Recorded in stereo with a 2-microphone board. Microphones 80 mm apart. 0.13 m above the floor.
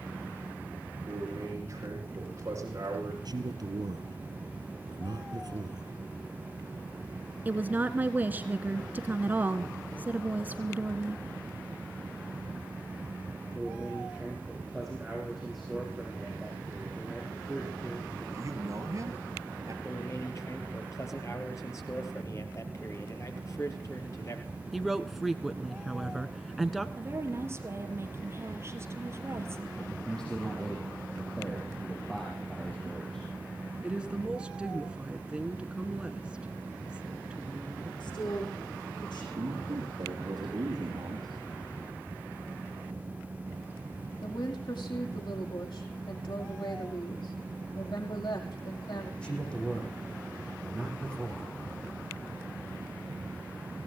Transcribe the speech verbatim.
Pleasant hour. Shoot up the water, not the food. It was not my wish, Vicar, to come at all, said a voice from the doorway. There will remain tranquil, pleasant hours in store for me at that period. You know him? There will remain tranquil, pleasant hours in store for me at that period, and I prefer to turn to never. He wrote frequently, however, and Doctor A very nice way of making hay is to use rugs. I'm still not waiting for Claire to reply by his words. It is the most dignified thing to come last. Still, it's the wind pursued the little bush and drove away the weeds. November left the cabin. Shoot up the world, not before.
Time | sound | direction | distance
1.1 | a man speaking | 40° right (ahead or behind) | 6.5 m
3.2 | a man speaking | 60° right (ahead or behind) | 2.5 m
7.5 | a woman speaking | 25° right (ahead or behind) | 1.1 m
13.5 | a man speaking | centre (ahead or behind) | 5.5 m
18.3 | a man speaking | 45° right (ahead or behind) | 2 m
19.8 | a man speaking | 40° left (ahead or behind) | 3.5 m
24.7 | a woman speaking | centre (ahead or behind) | 1.0 m
27.0 | a woman speaking | 35° right (ahead or behind) | 3 m
29.8 | a man speaking | 10° left (ahead or behind) | 4.5 m
33.8 | a woman speaking | 10° right (ahead or behind) | 1.5 m
38.0 | a woman speaking | 70° left (ahead or behind) | 7 m
39.4 | a man speaking | 55° right (ahead or behind) | 6 m
44.2 | a woman speaking | 75° left (ahead or behind) | 5 m
49.2 | a man speaking | 15° left (ahead or behind) | 6.5 m